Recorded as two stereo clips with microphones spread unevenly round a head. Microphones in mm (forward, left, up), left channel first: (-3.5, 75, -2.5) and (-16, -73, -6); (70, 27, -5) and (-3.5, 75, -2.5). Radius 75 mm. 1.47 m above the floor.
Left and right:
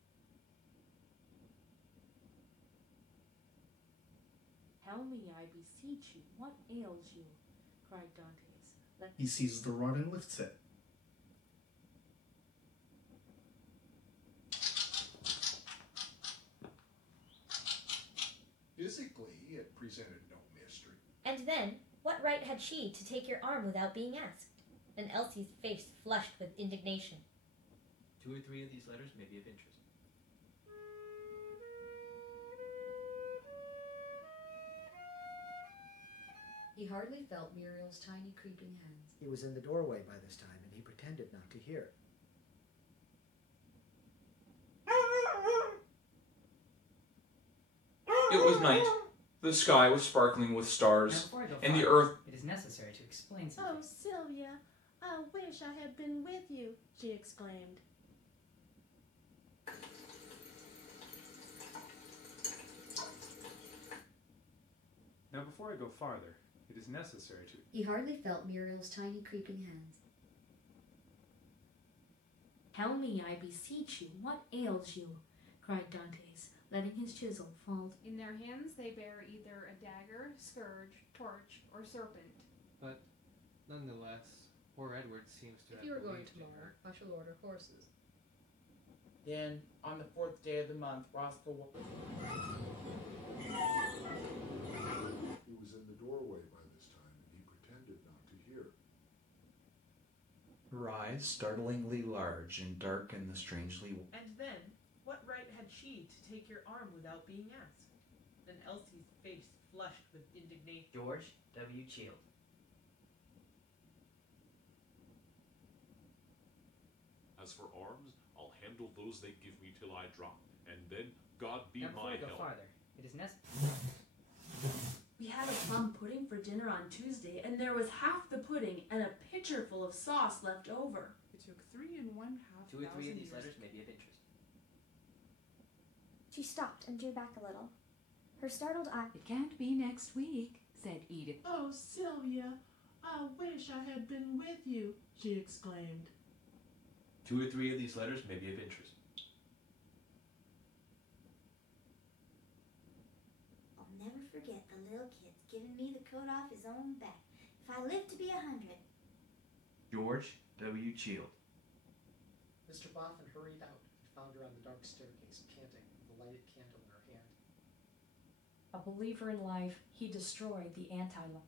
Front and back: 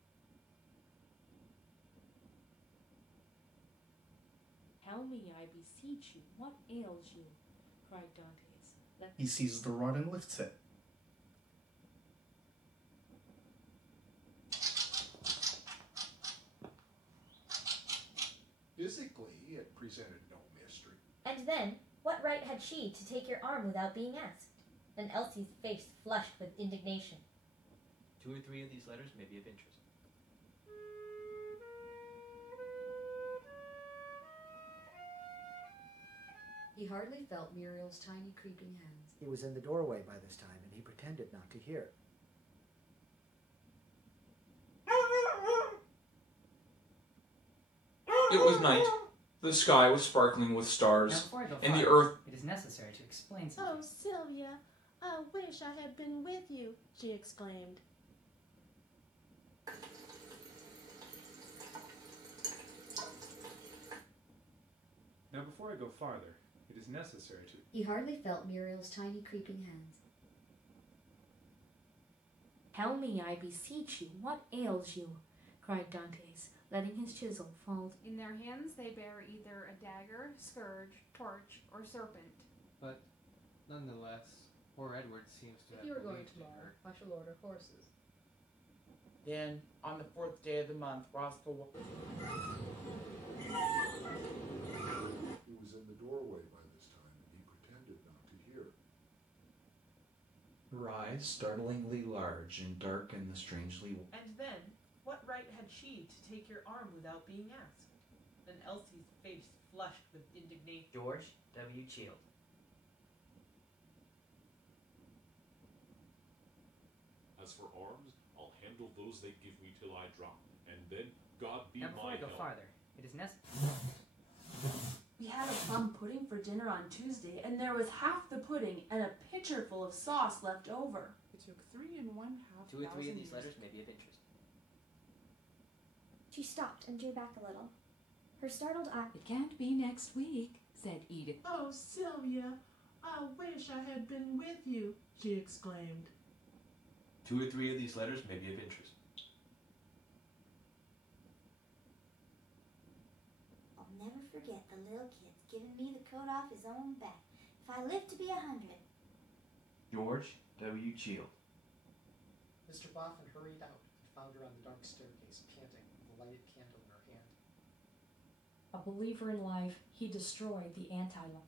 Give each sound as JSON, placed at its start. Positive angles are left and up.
{"t": 4.8, "sound": "a woman speaking", "azimuth_deg": -25, "distance_m": 0.7}
{"t": 9.2, "sound": "a man speaking", "azimuth_deg": 65, "distance_m": 1.2}
{"t": 14.5, "sound": "a bird", "azimuth_deg": 90, "distance_m": 0.6}
{"t": 18.8, "sound": "a man speaking", "azimuth_deg": 120, "distance_m": 1.3}
{"t": 21.2, "sound": "a woman speaking", "azimuth_deg": -145, "distance_m": 0.7}
{"t": 28.2, "sound": "a man speaking", "azimuth_deg": 70, "distance_m": 1.1}
{"t": 30.7, "sound": "a flute", "azimuth_deg": -130, "distance_m": 0.7}
{"t": 36.8, "sound": "a woman speaking", "azimuth_deg": 25, "distance_m": 1.4}
{"t": 39.2, "sound": "a man speaking", "azimuth_deg": 85, "distance_m": 0.6}
{"t": 44.9, "sound": "a dog barking", "azimuth_deg": -45, "distance_m": 0.9}
{"t": 48.3, "sound": "a man speaking", "azimuth_deg": 5, "distance_m": 1.0}
{"t": 51.1, "sound": "a man speaking", "azimuth_deg": 35, "distance_m": 1.4}
{"t": 53.6, "sound": "a woman speaking", "azimuth_deg": 15, "distance_m": 0.6}
{"t": 59.7, "sound": "a running tap", "azimuth_deg": 120, "distance_m": 0.9}
{"t": 65.3, "sound": "a man speaking", "azimuth_deg": 160, "distance_m": 0.7}
{"t": 67.7, "sound": "a woman speaking", "azimuth_deg": -55, "distance_m": 1.0}
{"t": 72.7, "sound": "a woman speaking", "azimuth_deg": 80, "distance_m": 0.9}
{"t": 78.0, "sound": "a woman speaking", "azimuth_deg": 35, "distance_m": 0.9}
{"t": 82.8, "sound": "a man speaking", "azimuth_deg": -50, "distance_m": 0.6}
{"t": 85.7, "sound": "a woman speaking", "azimuth_deg": -115, "distance_m": 0.6}
{"t": 89.2, "sound": "a woman speaking", "azimuth_deg": 40, "distance_m": 1.3}
{"t": 91.7, "sound": "a squeak", "azimuth_deg": -25, "distance_m": 1.5}
{"t": 95.5, "sound": "a man speaking", "azimuth_deg": 145, "distance_m": 1.0}
{"t": 100.7, "sound": "a man speaking", "azimuth_deg": -170, "distance_m": 0.7}
{"t": 104.1, "sound": "a woman speaking", "azimuth_deg": 45, "distance_m": 1.4}
{"t": 110.9, "sound": "a man speaking", "azimuth_deg": 25, "distance_m": 1.4}
{"t": 117.4, "sound": "a man speaking", "azimuth_deg": 170, "distance_m": 0.9}
{"t": 121.8, "sound": "a man speaking", "azimuth_deg": 35, "distance_m": 0.8}
{"t": 123.4, "sound": "a whoosh", "azimuth_deg": -50, "distance_m": 0.6}
{"t": 125.2, "sound": "a woman speaking", "azimuth_deg": 100, "distance_m": 1.4}
{"t": 131.3, "sound": "a woman speaking", "azimuth_deg": 115, "distance_m": 0.8}
{"t": 132.7, "sound": "a man speaking", "azimuth_deg": 15, "distance_m": 0.8}
{"t": 136.3, "sound": "a woman speaking", "azimuth_deg": 155, "distance_m": 0.7}
{"t": 139.1, "sound": "a woman speaking", "azimuth_deg": -10, "distance_m": 0.6}
{"t": 141.4, "sound": "a woman speaking", "azimuth_deg": 25, "distance_m": 1.7}
{"t": 147.2, "sound": "a man speaking", "azimuth_deg": 15, "distance_m": 1.3}
{"t": 149.2, "sound": "dripping", "azimuth_deg": -55, "distance_m": 1.2}
{"t": 153.8, "sound": "a woman speaking", "azimuth_deg": 105, "distance_m": 1.3}
{"t": 159.9, "sound": "a man speaking", "azimuth_deg": -80, "distance_m": 0.8}
{"t": 162.7, "sound": "a man speaking", "azimuth_deg": 20, "distance_m": 1.3}
{"t": 168.7, "sound": "a woman speaking", "azimuth_deg": 0, "distance_m": 1.1}